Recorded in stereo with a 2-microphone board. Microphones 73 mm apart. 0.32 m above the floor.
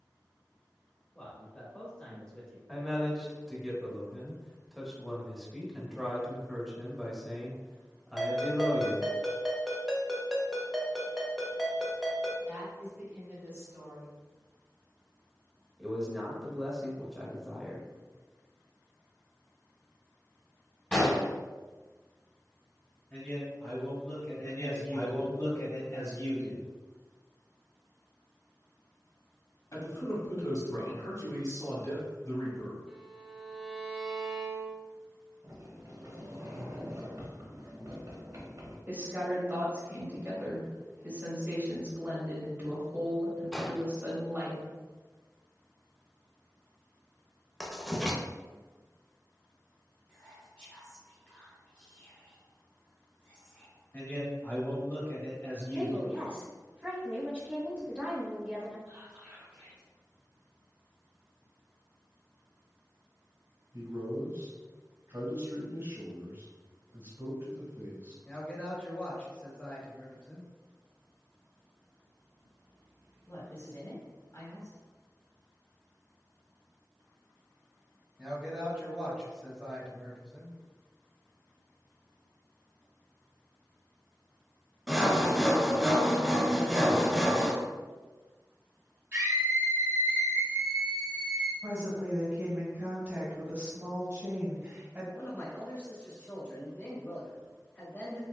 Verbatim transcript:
I managed to get the look in, touched one of his feet, and tried to encourage him by saying, I am below you. That is the end of this story. It was not the blessing which I desired. And yet I won't look at it as you I won't look at it as you do. At the foot of Pluto's throne, Hercules saw Death the Reaper. His scattered thoughts came together. His sensations blended into a whole and full of sudden light. And yet I won't look at it as you do. Yes. Frankly, when she came into the dining room the other night. He rose, tried to straighten his shoulders, and spoke to the face. Now get out your watch, said I to Griffin. What, is it in it? I asked. Now get out your watch, said I to Griffin. Presently they came in contact with a small chain, and one of my older sister's children, named Willard, and then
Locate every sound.
1.1 s a man speaking: 15° left (ahead or behind), 1.1 m
2.7 s a man speaking: centre (ahead or behind), 1.0 m
8.2 s a ringtone: 5° right (ahead or behind), 0.7 m
12.4 s a woman speaking: 35° right (ahead or behind), 1.7 m
15.8 s a man speaking: 5° left (ahead or behind), 0.9 m
20.9 s an explosion: 15° left (ahead or behind), 1.1 m
23.1 s a man speaking: 20° left (ahead or behind), 1.6 m
24.4 s a man speaking: 45° left (ahead or behind), 1.7 m
29.7 s a man speaking: 55° left (ahead or behind), 1.8 m
32.9 s a violin: 10° left (ahead or behind), 1.1 m
35.4 s a sliding door: 45° right (ahead or behind), 0.9 m
38.9 s a woman speaking: 30° right (ahead or behind), 1.4 m
43.5 s an explosion: 5° left (ahead or behind), 0.6 m
47.6 s writing: centre (ahead or behind), 0.6 m
50.1 s whispering: 20° left (ahead or behind), 0.9 m
53.9 s a man speaking: 25° left (ahead or behind), 1.2 m
55.7 s a woman speaking: 20° right (ahead or behind), 1.3 m
58.9 s whispering: 25° right (ahead or behind), 1.6 m
63.7 s a man speaking: 45° right (ahead or behind), 1.8 m
68.2 s a man speaking: 20° left (ahead or behind), 1.0 m
73.3 s a woman speaking: 45° left (ahead or behind), 1.9 m
78.2 s a man speaking: 15° right (ahead or behind), 1.4 m
84.9 s sawing: 5° right (ahead or behind), 0.7 m
89.1 s a scream: 30° right (ahead or behind), 1.1 m
91.6 s a woman speaking: 25° right (ahead or behind), 1.6 m
95.1 s a man speaking: 25° left (ahead or behind), 1.3 m